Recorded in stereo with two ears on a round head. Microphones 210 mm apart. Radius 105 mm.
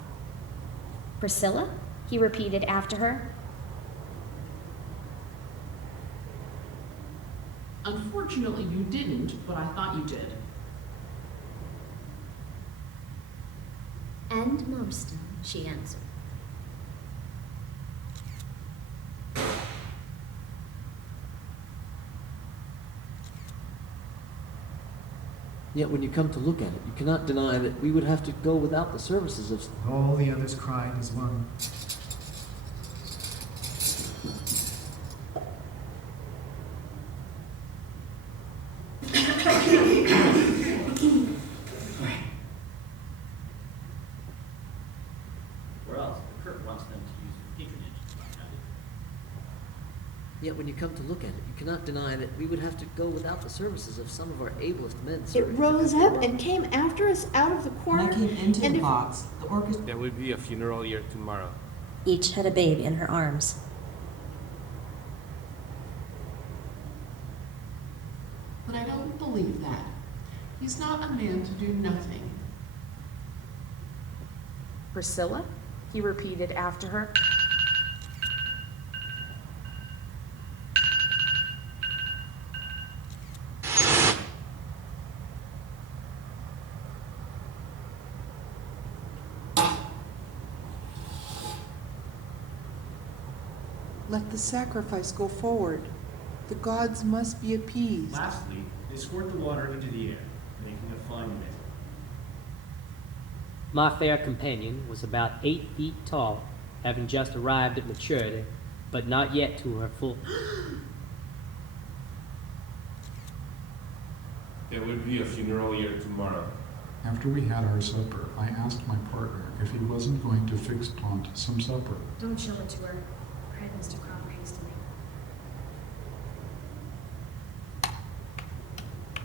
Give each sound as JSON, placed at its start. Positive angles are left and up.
{"t": 1.2, "sound": "a woman speaking", "side_deg": 25, "distance_m": 1.3}
{"t": 7.8, "sound": "a woman speaking", "side_deg": -80, "distance_m": 7.5}
{"t": 14.3, "sound": "a woman speaking", "side_deg": -50, "distance_m": 2.5}
{"t": 19.4, "sound": "a gunshot", "side_deg": -85, "distance_m": 6.0}
{"t": 25.7, "sound": "a man speaking", "side_deg": 20, "distance_m": 1.0}
{"t": 29.8, "sound": "a man speaking", "side_deg": -15, "distance_m": 5.0}
{"t": 31.6, "sound": "cutlery clinking", "side_deg": -15, "distance_m": 5.5}
{"t": 35.4, "sound": "a pop", "side_deg": -55, "distance_m": 7.0}
{"t": 39.0, "sound": "throat clearing", "side_deg": -45, "distance_m": 8.0}
{"t": 45.9, "sound": "a man speaking", "side_deg": -45, "distance_m": 7.0}
{"t": 50.4, "sound": "a man speaking", "side_deg": 45, "distance_m": 1.2}
{"t": 55.3, "sound": "a woman speaking", "side_deg": 30, "distance_m": 1.4}
{"t": 57.9, "sound": "a woman speaking", "side_deg": -20, "distance_m": 4.5}
{"t": 59.9, "sound": "a man speaking", "side_deg": -10, "distance_m": 1.0}
{"t": 62.1, "sound": "a woman speaking", "side_deg": -20, "distance_m": 1.0}
{"t": 68.7, "sound": "a woman speaking", "side_deg": -55, "distance_m": 4.0}
{"t": 75.0, "sound": "a woman speaking", "side_deg": 15, "distance_m": 1.2}
{"t": 77.2, "sound": "an alarm", "side_deg": -55, "distance_m": 4.0}
{"t": 83.6, "sound": "dripping", "side_deg": -10, "distance_m": 1.4}
{"t": 89.6, "sound": "a thud", "side_deg": -50, "distance_m": 8.0}
{"t": 94.1, "sound": "a woman speaking", "side_deg": -15, "distance_m": 1.4}
{"t": 98.1, "sound": "a man speaking", "side_deg": -30, "distance_m": 5.5}
{"t": 103.7, "sound": "a man speaking", "side_deg": 20, "distance_m": 0.7}
{"t": 110.2, "sound": "breathing", "side_deg": -60, "distance_m": 2.0}
{"t": 114.7, "sound": "a man speaking", "side_deg": -70, "distance_m": 9.0}
{"t": 117.0, "sound": "a man speaking", "side_deg": -70, "distance_m": 3.5}
{"t": 122.2, "sound": "a woman speaking", "side_deg": -40, "distance_m": 5.0}
{"t": 127.8, "sound": "typing on a keyboard", "side_deg": 30, "distance_m": 0.8}